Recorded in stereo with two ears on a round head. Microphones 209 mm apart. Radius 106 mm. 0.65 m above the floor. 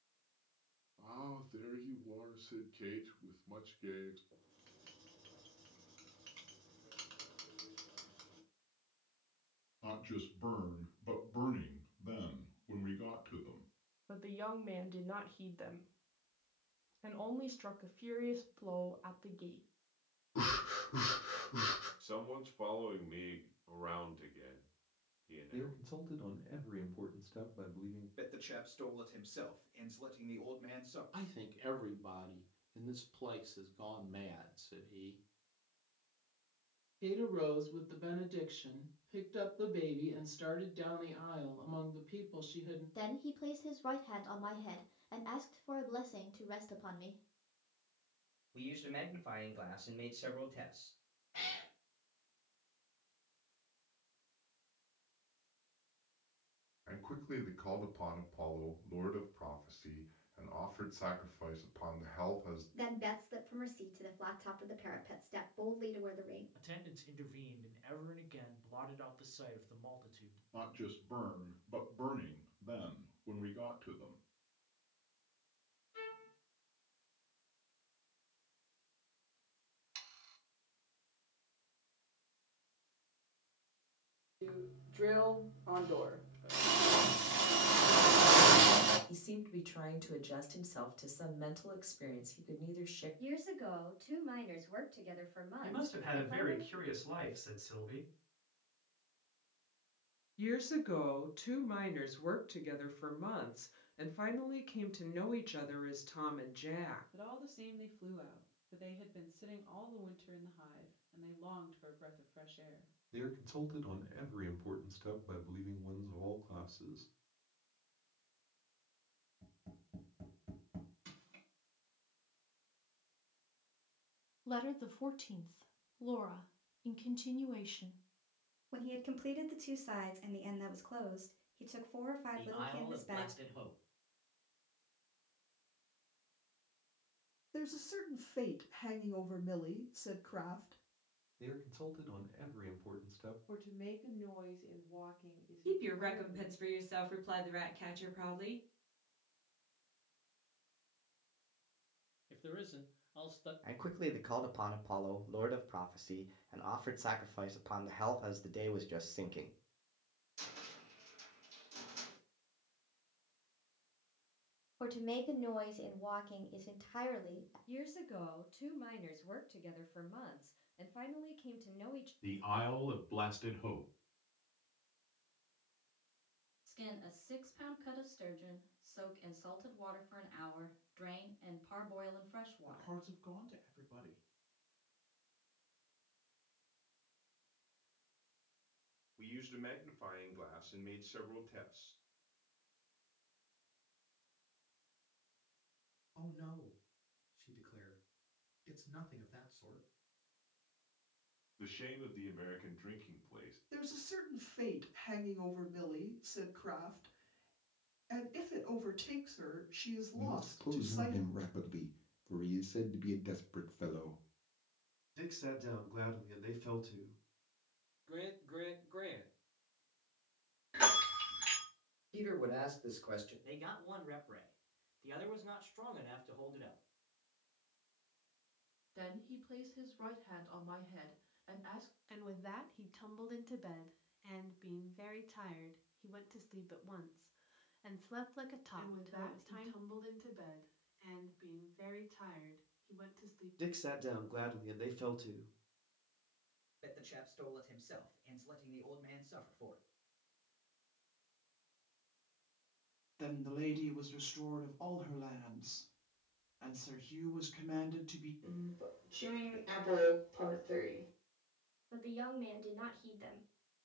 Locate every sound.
1.0 s a man speaking: 20° right (ahead or behind), 0.7 m
4.3 s writing: 55° right (ahead or behind), 1.3 m
9.8 s a man speaking: 50° left (ahead or behind), 1.7 m
14.1 s a woman speaking: 10° right (ahead or behind), 0.6 m
20.4 s breathing: 60° left (ahead or behind), 0.9 m
22.0 s a man speaking: 25° right (ahead or behind), 0.9 m
25.5 s a man speaking: 5° left (ahead or behind), 0.6 m
28.2 s a man speaking: 25° right (ahead or behind), 1.1 m
31.1 s a man speaking: 25° right (ahead or behind), 0.6 m
37.0 s a woman speaking: 50° right (ahead or behind), 2 m
43.0 s a woman speaking: 20° left (ahead or behind), 0.5 m
48.5 s a man speaking: 45° right (ahead or behind), 2.0 m
51.3 s a cat meowing: 75° left (ahead or behind), 1.9 m
56.9 s a man speaking: 50° left (ahead or behind), 1.7 m
62.7 s a woman speaking: 40° right (ahead or behind), 1.7 m
66.5 s a man speaking: 50° right (ahead or behind), 0.8 m
70.5 s a man speaking: 20° right (ahead or behind), 1.1 m
75.9 s a trumpet: 90° left, 1.8 m
80.0 s sawing: 80° right, 0.6 m
84.4 s a drill: 50° right (ahead or behind), 0.7 m
89.1 s a woman speaking: 65° left (ahead or behind), 1.8 m
93.2 s a woman speaking: 50° right (ahead or behind), 1.9 m
95.6 s a man speaking: 65° right (ahead or behind), 2.5 m
100.4 s a woman speaking: 45° left (ahead or behind), 0.8 m
107.1 s a woman speaking: 25° right (ahead or behind), 0.9 m
113.1 s a man speaking: 60° right (ahead or behind), 1.2 m
119.4 s tapping: 25° right (ahead or behind), 1.5 m
121.0 s crushing: 50° right (ahead or behind), 2 m
124.5 s a woman speaking: 20° left (ahead or behind), 0.5 m
128.7 s a woman speaking: 30° right (ahead or behind), 0.8 m
132.3 s a man speaking: 60° right (ahead or behind), 2.5 m
137.5 s a woman speaking: 10° left (ahead or behind), 0.5 m
141.4 s a man speaking: 10° right (ahead or behind), 1.2 m
143.5 s a woman speaking: 35° left (ahead or behind), 0.9 m
145.7 s a woman speaking: 45° right (ahead or behind), 1.2 m
152.3 s a man speaking: 25° left (ahead or behind), 0.7 m
153.6 s a man speaking: 20° right (ahead or behind), 0.6 m
160.4 s a cupboard door: 30° right (ahead or behind), 1.2 m
164.8 s a woman speaking: 20° left (ahead or behind), 0.9 m
167.7 s a woman speaking: 25° left (ahead or behind), 0.5 m
172.2 s a man speaking: 30° left (ahead or behind), 1.5 m
176.7 s a woman speaking: 55° right (ahead or behind), 2 m
182.7 s a woman speaking: 25° right (ahead or behind), 1.7 m
189.2 s a man speaking: 15° right (ahead or behind), 1.1 m
196.2 s a man speaking: 60° left (ahead or behind), 2 m
201.6 s a man speaking: 20° left (ahead or behind), 1.1 m
203.7 s a woman speaking: 55° right (ahead or behind), 2.5 m
210.2 s a man speaking: 25° left (ahead or behind), 0.6 m
215.2 s a man speaking: 60° right (ahead or behind), 2.5 m
218.1 s a man speaking: 25° right (ahead or behind), 1.3 m
220.7 s a bell: 5° right (ahead or behind), 1.4 m
222.1 s a man speaking: 55° right (ahead or behind), 2.5 m
223.4 s a man speaking: 50° right (ahead or behind), 1.6 m
228.9 s a woman speaking: 55° right (ahead or behind), 2.5 m
232.1 s a woman speaking: centre (ahead or behind), 0.6 m
238.7 s a woman speaking: 65° right (ahead or behind), 2.5 m
243.6 s a man speaking: 20° right (ahead or behind), 0.7 m
246.8 s a man speaking: 40° right (ahead or behind), 3 m
253.2 s a woman speaking: 5° left (ahead or behind), 1.0 m
258.4 s chewing: 60° right (ahead or behind), 2 m
261.9 s a woman speaking: 35° right (ahead or behind), 1.8 m